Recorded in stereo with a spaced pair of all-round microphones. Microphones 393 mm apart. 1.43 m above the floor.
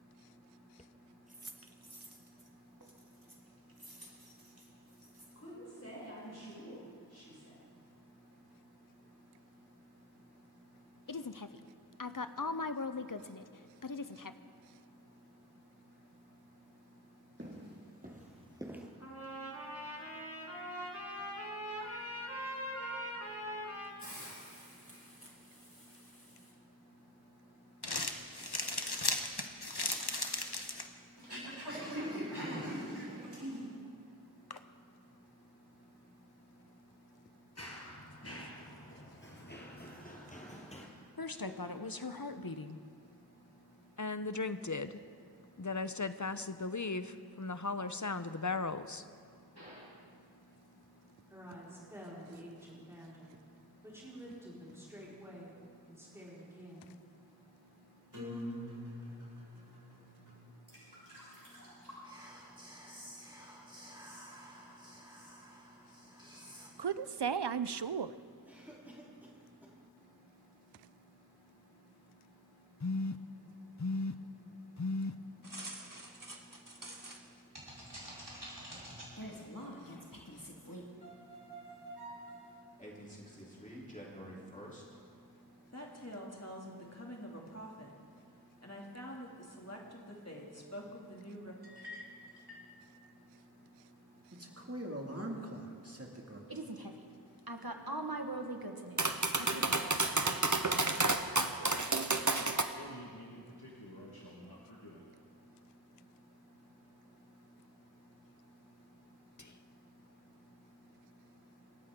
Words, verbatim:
Couldn't say I'm sure, she said. It isn't heavy. I've got all my worldly goods in it, but it isn't heavy. First I thought it was her heart beating. And the drink did. That I steadfastly believe from the holler sound of the barrels. Her eyes fell at the ancient phantom, but she lifted them straightway and stared again. Couldn't say, I'm sure. There's a law against picking sick fleet. eighteen sixty-three, January first. That tale tells of the coming of a prophet, and I found that the select of the faith spoke of the new re- It's a queer alarm clock, said the girl. It isn't heavy. I've got all my worldly goods in it.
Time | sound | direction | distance
0.8 | keys jangling | 20° left (ahead or behind) | 0.5 m
5.3 | a woman speaking | 40° left (ahead or behind) | 6.5 m
11.1 | a woman speaking | 55° left (ahead or behind) | 0.6 m
17.4 | footsteps | 30° right (ahead or behind) | 3.5 m
19.0 | a trumpet | 35° left (ahead or behind) | 2.5 m
24.0 | a hiss | 35° left (ahead or behind) | 2.5 m
27.8 | crumpling | 75° left (ahead or behind) | 1.0 m
31.2 | throat clearing | 80° right | 8 m
34.5 | a splash | 70° left (ahead or behind) | 0.6 m
37.6 | running footsteps | 40° left (ahead or behind) | 1.8 m
41.2 | a woman speaking | 60° left (ahead or behind) | 0.8 m
44.0 | a woman speaking | 50° left (ahead or behind) | 0.6 m
49.5 | a gunshot | 65° right (ahead or behind) | 7.5 m
51.3 | a woman speaking | 5° right (ahead or behind) | 4.5 m
58.1 | a guitar | 50° right (ahead or behind) | 5 m
60.7 | dripping | 80° left | 6.5 m
62.0 | whispering | 10° right (ahead or behind) | 3.5 m
66.8 | a woman speaking | 90° right | 0.5 m
68.5 | a cough | 5° right (ahead or behind) | 3.5 m
72.8 | a phone buzzing | 45° left (ahead or behind) | 0.5 m
75.4 | cutlery clinking | 55° right (ahead or behind) | 1.3 m
77.5 | typing on a keyboard | 80° right | 4 m
79.2 | a woman speaking | 55° left (ahead or behind) | 1.9 m
81.0 | a violin | 85° right | 6.5 m
82.8 | a man speaking | 20° left (ahead or behind) | 3.5 m
85.7 | a woman speaking | 40° left (ahead or behind) | 2.5 m
91.6 | a clink | 65° right (ahead or behind) | 2 m
94.3 | a man speaking | 35° right (ahead or behind) | 2 m
96.5 | a woman speaking | 60° right (ahead or behind) | 1.4 m
99.0 | tapping | 45° right (ahead or behind) | 0.8 m
102.7 | a man speaking | 70° left (ahead or behind) | 1.7 m
109.4 | whispering | 45° left (ahead or behind) | 0.6 m